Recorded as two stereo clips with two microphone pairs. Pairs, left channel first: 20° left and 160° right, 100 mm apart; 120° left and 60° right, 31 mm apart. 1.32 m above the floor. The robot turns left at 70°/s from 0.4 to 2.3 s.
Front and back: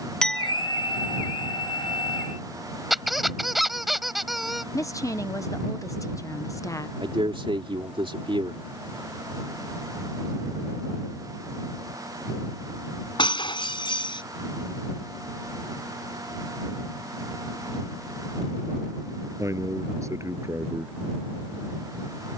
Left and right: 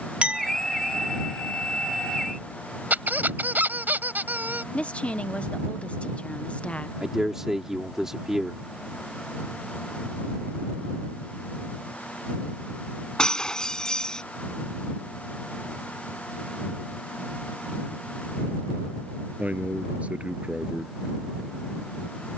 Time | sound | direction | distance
0.2 | a clink | 60° right | ?
2.9 | a squeak | 70° right | ?
4.7 | a woman speaking | 75° left | ?
7.0 | a man speaking | 135° right | ?
13.2 | breaking glass | 55° left | ?
19.4 | a man speaking | 100° right | ?